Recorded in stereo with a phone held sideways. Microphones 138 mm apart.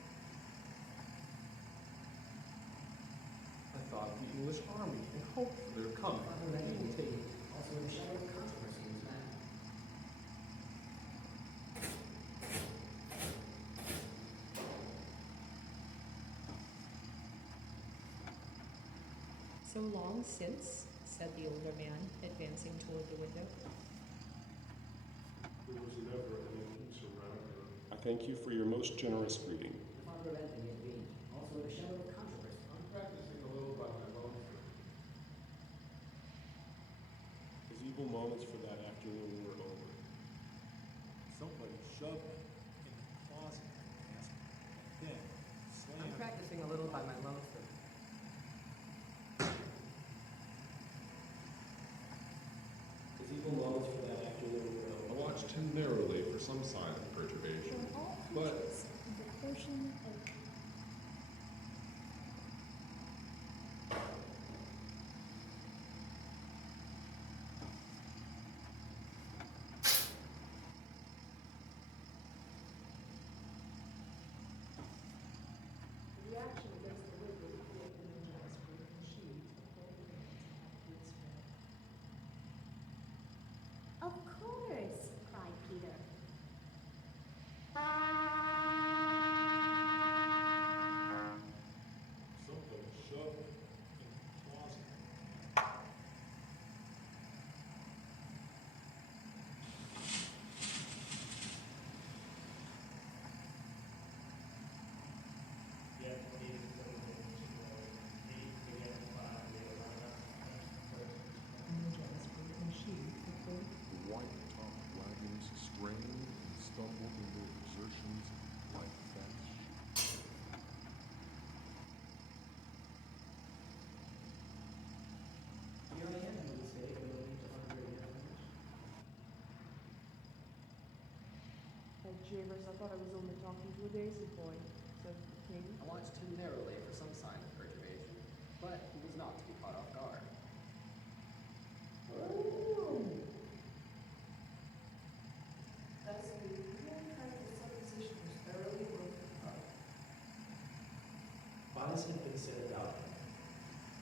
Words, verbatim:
I thought of the English army and hoped for their coming. Father Reggie will take also in the shadow of controversy in his man. So long since, said the older man, advancing toward the window. There was never any peace around her. I thank you for your most generous greeting. The father of Anthony had been also in the shadow of controversy. I'm practicing a little by my own free. His evil moments for that afternoon were over. Somebody shoved me in the closet and asked me. Then, slammed. I'm practicing a little by my love for evil moments for that afternoon. I watched him narrowly for some sign of perturbation, but the portion of the reaction against the word was created in Jasper and she Of course, cried Peter. Somebody shoved me in the closet. Yet, Peter said that he began to find the Alana and Jasper and she fulfilled. White-topped wagons strained and stumbled in their exertions like fat sheep. Here I am in the mistake of owning to Andre Evans. By Javers, I thought I was only talking to a daisy boy, said the king. I watched him narrowly for some sign of perturbation, but he was not to be caught off guard. Oh. Thus, the really practical supposition was thoroughly broken apart. Bonus had been said about him.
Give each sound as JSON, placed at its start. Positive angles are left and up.
{"t": 3.7, "sound": "a man speaking", "side_deg": -25, "distance_m": 1.0}
{"t": 6.1, "sound": "a man speaking", "side_deg": -20, "distance_m": 4.0}
{"t": 11.8, "sound": "footsteps", "side_deg": -15, "distance_m": 1.5}
{"t": 14.5, "sound": "a gunshot", "side_deg": -80, "distance_m": 1.6}
{"t": 19.6, "sound": "a woman speaking", "side_deg": -70, "distance_m": 0.8}
{"t": 25.7, "sound": "a man speaking", "side_deg": -15, "distance_m": 3.0}
{"t": 27.9, "sound": "a man speaking", "side_deg": -50, "distance_m": 0.9}
{"t": 29.9, "sound": "a man speaking", "side_deg": -20, "distance_m": 1.7}
{"t": 32.7, "sound": "a man speaking", "side_deg": 65, "distance_m": 3.0}
{"t": 37.7, "sound": "a man speaking", "side_deg": 50, "distance_m": 0.9}
{"t": 41.3, "sound": "a man speaking", "side_deg": -20, "distance_m": 1.0}
{"t": 46.0, "sound": "a man speaking", "side_deg": -15, "distance_m": 1.0}
{"t": 49.4, "sound": "a gunshot", "side_deg": -20, "distance_m": 0.5}
{"t": 53.2, "sound": "a man speaking", "side_deg": -75, "distance_m": 4.0}
{"t": 55.1, "sound": "a man speaking", "side_deg": -65, "distance_m": 1.4}
{"t": 57.7, "sound": "a woman speaking", "side_deg": 50, "distance_m": 1.0}
{"t": 60.3, "sound": "a finger snap", "side_deg": -70, "distance_m": 1.2}
{"t": 63.9, "sound": "a door slam", "side_deg": -70, "distance_m": 4.5}
{"t": 69.8, "sound": "tearing paper", "side_deg": -25, "distance_m": 1.4}
{"t": 76.2, "sound": "a woman speaking", "side_deg": -35, "distance_m": 2.5}
{"t": 78.0, "sound": "a woman speaking", "side_deg": 30, "distance_m": 2.5}
{"t": 84.0, "sound": "a woman speaking", "side_deg": 5, "distance_m": 1.6}
{"t": 87.8, "sound": "a trumpet", "side_deg": 30, "distance_m": 0.7}
{"t": 92.4, "sound": "a man speaking", "side_deg": -50, "distance_m": 2.0}
{"t": 95.6, "sound": "a clap", "side_deg": 55, "distance_m": 0.7}
{"t": 99.6, "sound": "a bird", "side_deg": 65, "distance_m": 3.0}
{"t": 106.0, "sound": "a man speaking", "side_deg": 85, "distance_m": 3.5}
{"t": 111.7, "sound": "a woman speaking", "side_deg": 60, "distance_m": 1.0}
{"t": 113.9, "sound": "a man speaking", "side_deg": -40, "distance_m": 0.7}
{"t": 120.0, "sound": "breaking glass", "side_deg": 40, "distance_m": 5.5}
{"t": 125.9, "sound": "a man speaking", "side_deg": -45, "distance_m": 2.5}
{"t": 132.0, "sound": "a woman speaking", "side_deg": -5, "distance_m": 0.6}
{"t": 135.8, "sound": "a man speaking", "side_deg": 20, "distance_m": 1.4}
{"t": 142.1, "sound": "a cat meowing", "side_deg": -40, "distance_m": 1.9}
{"t": 146.0, "sound": "a woman speaking", "side_deg": 0, "distance_m": 4.5}
{"t": 151.8, "sound": "a man speaking", "side_deg": -65, "distance_m": 3.0}